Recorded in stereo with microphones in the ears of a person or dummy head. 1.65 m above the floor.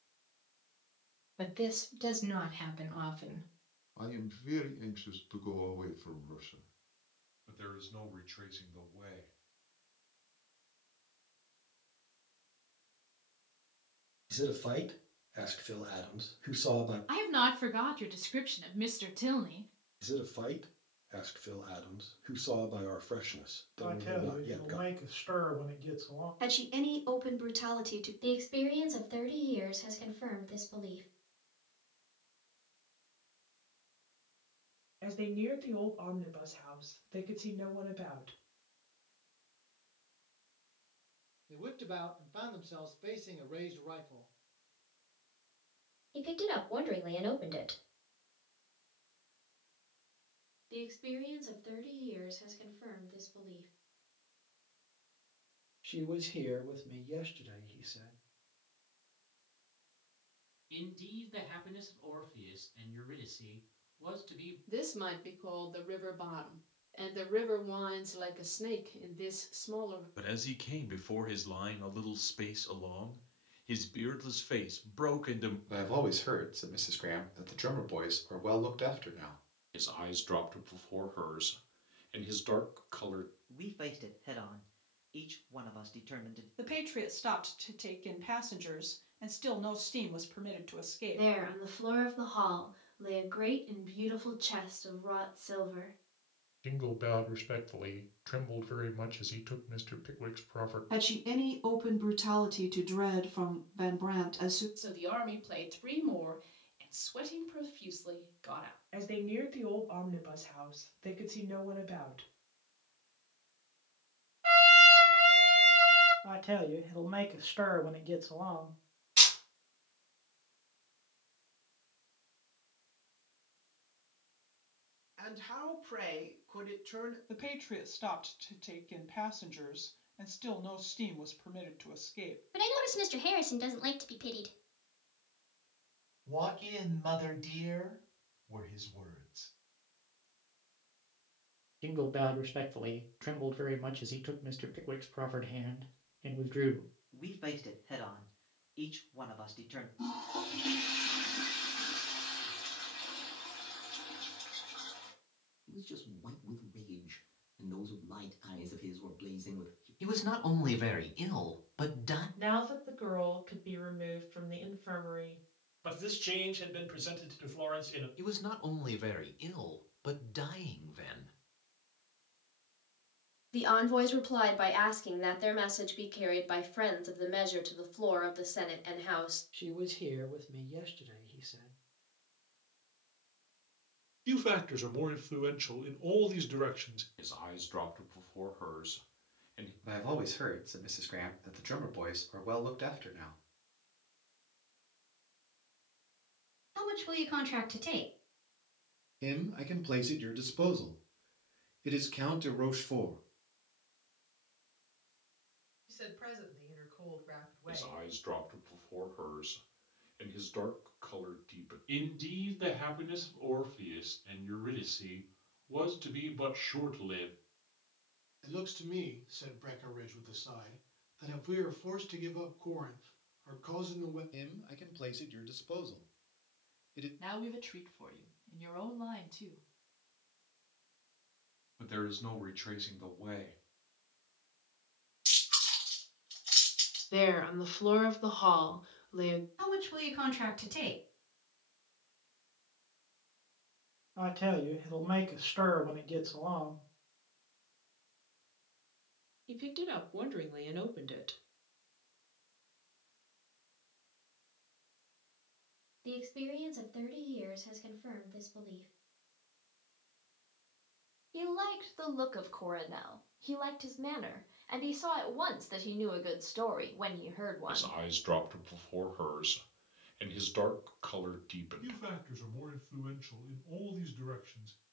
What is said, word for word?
But this does not happen often. I am very anxious to go away from Russia. But there is no retracing the way. Is it a fight? Asked Phil Adams, who saw about... I have not forgot your description of Mister Tilney. Is it a fight? Asked Phil Adams, who saw by our freshness that I we tell not you, yet it'll got... make a stir when it gets along. Had she any open brutality to... The experience of thirty years has confirmed this belief. As they neared the old omnibus house, they could see no one about. They whipped about and found themselves facing a raised rifle. He picked it up wonderingly and opened it. The experience of thirty years has confirmed this belief. She was here with me yesterday, he said. Indeed, the happiness of Orpheus and Eurydice was to be... This might be called the river bottom, and the river winds like a snake in this smaller... But as he came before his line a little space along, his beardless face broke into... I have always heard, said Missus Graham, that the drummer boys are well looked after now. His eyes dropped before hers, and his dark-colored... We faced it head-on, each one of us determined to... The Patriot stopped to take in passengers, and still no steam was permitted to escape. There, on the floor of the hall, lay a great and beautiful chest of wrought silver. Jingle bowed respectfully, trembled very much as he took Mister Pickwick's proffered... Had she any open brutality to dread from Van Brandt as soon... So the army played three more, and sweating profusely, got out. As they neared the old omnibus house, they could see no one about. I tell you, it'll make a stir when it gets along. And how, pray, could it turn... The Patriot stopped to take in passengers, and still no steam was permitted to escape. But I notice Mister Harrison doesn't like to be pitied. Walk in, mother dear, were his words. Jingle bowed respectfully, trembled very much as he took Mister Pickwick's proffered hand, and withdrew. We faced it head-on, each one of us determined... He was just white with rage, and those light eyes of his were blazing with... He was not only very ill, but dying. Now that the girl could be removed from the infirmary... But this change had been presented to Florence in a... He was not only very ill, but dying then. The envoys replied by asking that their message be carried by friends of the measure to the floor of the Senate and House. She was here with me yesterday, he said. Few factors are more influential in all these directions. His eyes dropped before hers, and... I have always heard, said Missus Graham, that the drummer boys are well looked after now. How much will you contract to take? Him I can place at your disposal. It is Count de Rochefort. She said presently in her cold, rapid way. His eyes dropped before hers, and his dark color deepened. Indeed, the happiness of Orpheus and Eurydice was to be but short-lived. It looks to me, said Breckinridge with a sigh, that if we are forced to give up Corinth, our cause in the West... Him I can place at your disposal. It is... Now we've a treat for you, in your own line, too. But there is no retracing the way. There, on the floor of the hall, lay a... How much will you contract to take? I tell you, it'll make a stir when it gets along. He picked it up wonderingly and opened it. The experience of thirty years has confirmed this belief. He liked the look of Coronel. He liked his manner, and he saw at once that he knew a good story when he heard one. His eyes dropped before hers, and his dark color deepened. Few factors are more influential in all these directions.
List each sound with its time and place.
1.4 s a woman speaking: centre (ahead or behind), 1.1 m; by 3.5 s 55° right (ahead or behind), 1.1 m
4.0 s a man speaking: 50° left (ahead or behind), 0.9 m
7.5 s a man speaking: 55° right (ahead or behind), 1.8 m
14.3 s a man speaking: 65° right (ahead or behind), 1.7 m
17.1 s a woman speaking: 40° right (ahead or behind), 0.5 m
20.0 s a man speaking: 30° right (ahead or behind), 0.7 m
23.8 s a man speaking: 80° right, 1.8 m
26.4 s a woman speaking: 60° right (ahead or behind), 0.9 m
28.2 s a woman speaking: 65° right (ahead or behind), 2.0 m
35.0 s a woman speaking: 50° right (ahead or behind), 1.1 m
41.5 s a man speaking: 45° right (ahead or behind), 0.6 m
46.1 s a woman speaking: 5° right (ahead or behind), 1.4 m
50.7 s a woman speaking: 70° right (ahead or behind), 1.3 m
55.8 s a man speaking: 35° right (ahead or behind), 1.1 m
60.7 s a man speaking: 60° right (ahead or behind), 1.9 m
64.7 s a woman speaking: 50° right (ahead or behind), 1.0 m
70.2 s a man speaking: 65° left (ahead or behind), 0.7 m
75.7 s a man speaking: 50° right (ahead or behind), 1.0 m
79.7 s a man speaking: 70° right (ahead or behind), 0.8 m
83.5 s a man speaking: 30° right (ahead or behind), 0.5 m
86.6 s a woman speaking: 45° right (ahead or behind), 0.8 m
91.2 s a woman speaking: 80° right, 0.8 m
96.6 s a man speaking: 60° left (ahead or behind), 0.8 m
100.9 s a woman speaking: 25° right (ahead or behind), 1.0 m
104.8 s a woman speaking: 55° right (ahead or behind), 1.2 m
108.9 s a woman speaking: 45° right (ahead or behind), 1.6 m
114.4 s a trumpet: 40° right (ahead or behind), 0.9 m
116.2 s a man speaking: 15° right (ahead or behind), 0.6 m
119.2 s a camera shutter: 30° right (ahead or behind), 1.6 m
125.2 s a man speaking: 40° right (ahead or behind), 0.8 m
127.3 s a woman speaking: 5° left (ahead or behind), 0.6 m
132.5 s a woman speaking: 70° left (ahead or behind), 0.8 m
136.3 s a man speaking: 70° right (ahead or behind), 1.9 m
141.8 s a man speaking: 20° right (ahead or behind), 0.5 m
147.1 s a man speaking: centre (ahead or behind), 0.7 m
150.0 s a toilet flushing: 5° right (ahead or behind), 1.7 m
155.7 s a man speaking: 10° left (ahead or behind), 1.4 m
160.0 s a man speaking: 65° left (ahead or behind), 0.8 m
162.4 s a woman speaking: 50° right (ahead or behind), 1.5 m
165.8 s a man speaking: 65° right (ahead or behind), 2.0 m
168.2 s a man speaking: 75° left (ahead or behind), 0.7 m
173.5 s a woman speaking: 60° left (ahead or behind), 0.8 m
179.5 s a man speaking: 30° right (ahead or behind), 0.7 m
184.3 s a man speaking: 45° right (ahead or behind), 0.6 m
187.2 s a man speaking: 20° left (ahead or behind), 0.7 m
189.8 s a man speaking: 45° right (ahead or behind), 0.9 m
196.8 s a woman speaking: 55° right (ahead or behind), 1.6 m
199.2 s a man speaking: 50° right (ahead or behind), 0.6 m
205.9 s a woman speaking: 70° right (ahead or behind), 2 m
207.7 s a man speaking: 15° right (ahead or behind), 1.3 m
211.9 s a man speaking: 70° right (ahead or behind), 1.3 m
218.4 s a man speaking: 70° right (ahead or behind), 1.2 m
224.3 s a man speaking: 50° left (ahead or behind), 0.6 m
227.2 s a woman speaking: centre (ahead or behind), 1.7 m
231.8 s a man speaking: 10° left (ahead or behind), 1.3 m
235.2 s chewing: 35° right (ahead or behind), 1.7 m
237.1 s a woman speaking: 70° left (ahead or behind), 0.7 m
239.6 s a woman speaking: 70° right (ahead or behind), 2 m
244.2 s a man speaking: 20° right (ahead or behind), 0.8 m
249.5 s a woman speaking: 60° right (ahead or behind), 0.8 m
256.0 s a woman speaking: 65° right (ahead or behind), 1.2 m
261.3 s a woman speaking: 20° right (ahead or behind), 0.7 m
267.7 s a man speaking: 35° right (ahead or behind), 0.8 m
271.8 s a man speaking: 70° right (ahead or behind), 2 m